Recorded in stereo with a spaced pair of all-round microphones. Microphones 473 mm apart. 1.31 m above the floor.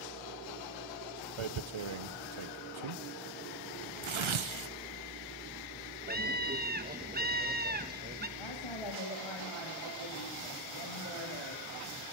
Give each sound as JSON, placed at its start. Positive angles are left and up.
{"t": 1.4, "sound": "tearing paper", "side_deg": -75, "distance_m": 0.7}
{"t": 6.1, "sound": "a scream", "side_deg": -20, "distance_m": 1.6}
{"t": 8.4, "sound": "a woman speaking", "side_deg": 80, "distance_m": 3.0}